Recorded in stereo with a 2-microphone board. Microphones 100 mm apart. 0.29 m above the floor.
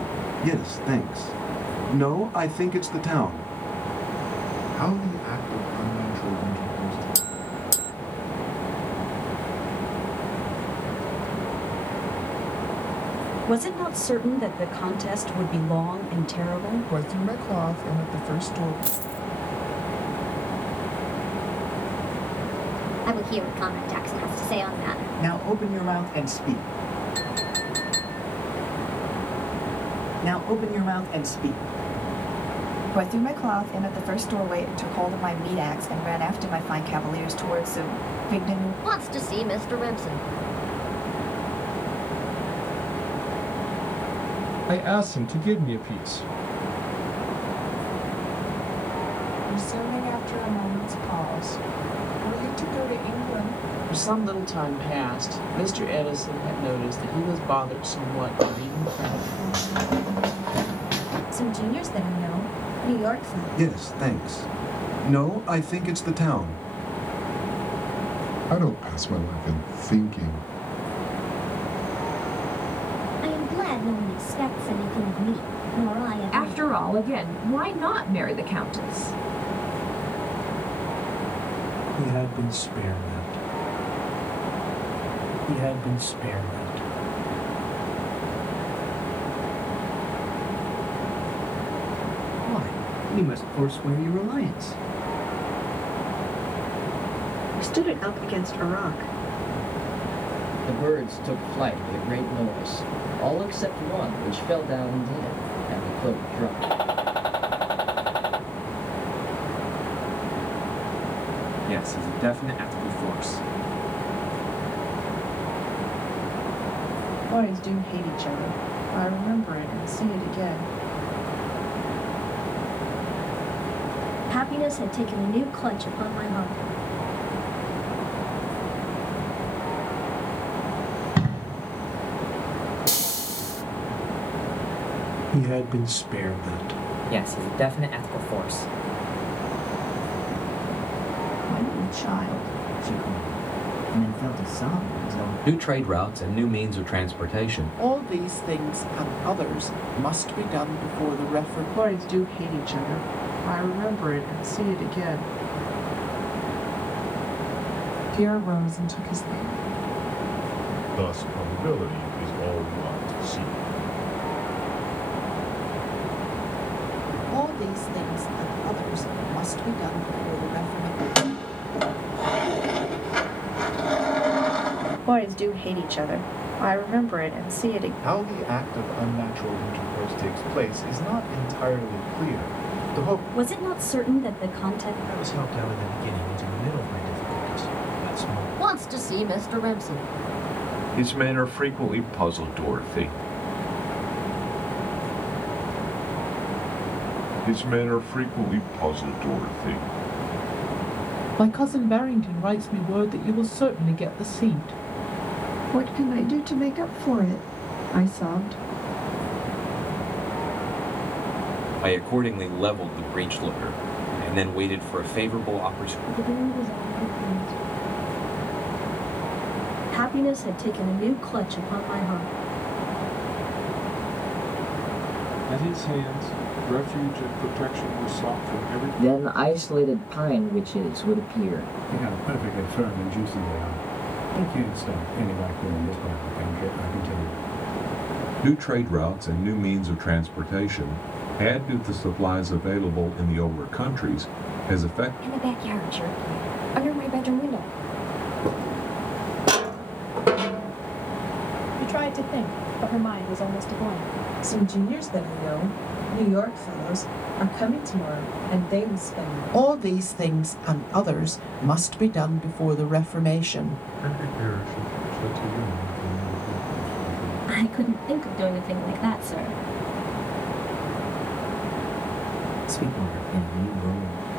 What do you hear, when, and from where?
0.4 s a man speaking: 15° right (ahead or behind), 1.7 m
4.8 s a man speaking: 25° left (ahead or behind), 2.5 m
7.2 s a bell: 30° left (ahead or behind), 1.9 m
13.5 s a woman speaking: 10° left (ahead or behind), 1.1 m
16.9 s a woman speaking: centre (ahead or behind), 1.0 m
18.8 s a dropped coin: 60° right (ahead or behind), 0.8 m
23.1 s a woman speaking: 10° right (ahead or behind), 1.1 m
25.2 s a man speaking: 30° left (ahead or behind), 2 m
27.1 s a clink: 30° left (ahead or behind), 1.9 m
30.2 s a man speaking: 25° left (ahead or behind), 1.7 m
32.9 s a woman speaking: 15° right (ahead or behind), 1.8 m
38.8 s a woman speaking: 10° left (ahead or behind), 0.9 m
44.7 s a man speaking: 20° right (ahead or behind), 1.6 m
49.5 s a woman speaking: 45° left (ahead or behind), 1.7 m
53.9 s a woman speaking: 10° right (ahead or behind), 1.2 m
58.4 s footsteps: 70° right (ahead or behind), 0.8 m; by 61.2 s 15° right (ahead or behind), 1.8 m
61.3 s a woman speaking: centre (ahead or behind), 2 m
63.6 s a man speaking: centre (ahead or behind), 1.5 m
68.5 s a man speaking: 30° left (ahead or behind), 1.0 m
73.2 s a woman speaking: 5° left (ahead or behind), 1.7 m
76.3 s a woman speaking: 5° right (ahead or behind), 3 m
82.0 s a man speaking: 30° left (ahead or behind), 2 m
85.5 s a man speaking: 20° right (ahead or behind), 0.9 m
92.5 s a man speaking: 5° left (ahead or behind), 2.5 m
97.6 s a woman speaking: 15° left (ahead or behind), 2.5 m
100.7 s a man speaking: 15° right (ahead or behind), 1.5 m
106.6 s a gunshot: 45° left (ahead or behind), 0.6 m
111.7 s a man speaking: 10° right (ahead or behind), 2.5 m
117.3 s a woman speaking: 40° left (ahead or behind), 1.1 m
124.3 s a woman speaking: 10° left (ahead or behind), 2 m
131.2 s an explosion: 30° right (ahead or behind), 1.3 m
132.9 s frying: 35° left (ahead or behind), 2 m
135.3 s a man speaking: 5° right (ahead or behind), 2.0 m
137.1 s a man speaking: 15° left (ahead or behind), 1.0 m
141.5 s a man speaking: 30° left (ahead or behind), 2.5 m
145.4 s a man speaking: 20° left (ahead or behind), 1.5 m
147.8 s a woman speaking: 20° right (ahead or behind), 1.0 m
151.8 s a woman speaking: 15° right (ahead or behind), 2 m
158.1 s a woman speaking: 35° left (ahead or behind), 1.8 m
161.0 s a man speaking: 15° left (ahead or behind), 3 m
167.3 s a woman speaking: 30° left (ahead or behind), 2 m
171.0 s keys jangling: 10° left (ahead or behind), 0.8 m
175.1 s a woman speaking: 20° right (ahead or behind), 0.9 m
178.0 s a man speaking: 15° right (ahead or behind), 1.2 m
183.3 s a woman speaking: 20° left (ahead or behind), 1.7 m
185.0 s a man speaking: 25° left (ahead or behind), 3 m
188.6 s a woman speaking: 40° right (ahead or behind), 1.2 m
191.0 s a man speaking: 15° right (ahead or behind), 1.3 m
197.5 s a man speaking: 15° right (ahead or behind), 1.6 m
201.4 s a woman speaking: 10° left (ahead or behind), 1.0 m
205.7 s a woman speaking: 15° left (ahead or behind), 2 m
211.8 s a man speaking: 20° right (ahead or behind), 0.9 m
216.1 s a woman speaking: 25° left (ahead or behind), 2.5 m
219.9 s a woman speaking: 15° left (ahead or behind), 2.5 m
225.5 s a man speaking: 5° right (ahead or behind), 2 m
229.0 s a man speaking: 10° right (ahead or behind), 2.5 m
231.9 s a man speaking: 15° right (ahead or behind), 1.9 m
238.4 s a man speaking: 25° right (ahead or behind), 1.9 m
245.2 s a woman speaking: 15° right (ahead or behind), 1.0 m
248.4 s footsteps: 50° right (ahead or behind), 0.7 m; by 250.7 s 15° right (ahead or behind), 1.3 m
251.8 s a woman speaking: 30° left (ahead or behind), 1.1 m
254.4 s a woman speaking: 30° left (ahead or behind), 1.8 m
259.5 s a woman speaking: 25° left (ahead or behind), 0.9 m
263.9 s a man speaking: 20° left (ahead or behind), 2.5 m
267.5 s a woman speaking: 5° right (ahead or behind), 2.5 m
272.7 s a man speaking: 25° left (ahead or behind), 2.5 m